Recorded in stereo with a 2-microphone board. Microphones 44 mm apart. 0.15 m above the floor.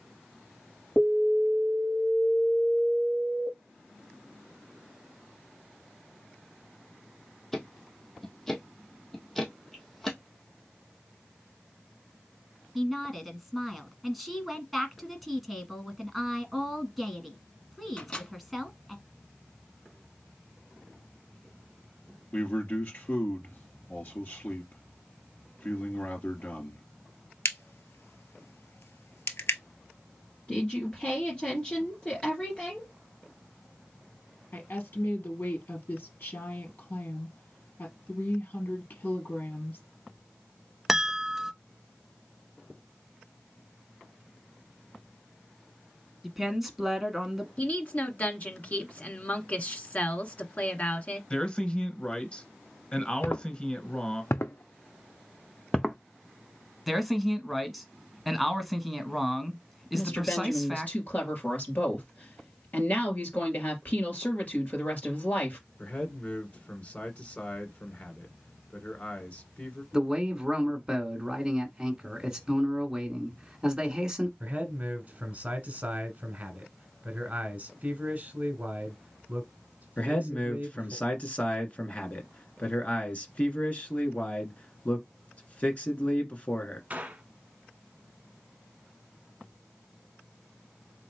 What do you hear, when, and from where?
1.0 s an alarm: 45° left (ahead or behind), 3 m
7.5 s ticking: 5° left (ahead or behind), 1.6 m
12.8 s a woman speaking: 5° left (ahead or behind), 1.3 m
18.0 s a microwave: 25° left (ahead or behind), 1.4 m
22.3 s a man speaking: 40° left (ahead or behind), 2.5 m
27.4 s a crack: 70° left (ahead or behind), 0.9 m
30.5 s a woman speaking: 20° left (ahead or behind), 2.5 m
34.5 s a woman speaking: 50° left (ahead or behind), 3 m
40.9 s a chime: 10° right (ahead or behind), 0.5 m
46.2 s a woman speaking: 5° right (ahead or behind), 1.2 m
47.6 s a woman speaking: 40° left (ahead or behind), 1.4 m
51.3 s a man speaking: 30° left (ahead or behind), 1.8 m
53.2 s footsteps: 80° left, 1.5 m; by 56.0 s centre (ahead or behind), 1.1 m
56.9 s a man speaking: 5° left (ahead or behind), 1.1 m
59.9 s a woman speaking: 40° left (ahead or behind), 3 m
65.8 s a man speaking: 35° left (ahead or behind), 1.7 m
69.9 s a man speaking: 10° right (ahead or behind), 1.5 m
74.4 s a man speaking: 35° right (ahead or behind), 1.2 m
80.0 s a man speaking: 35° left (ahead or behind), 1.8 m
86.9 s a gunshot: 35° right (ahead or behind), 1.5 m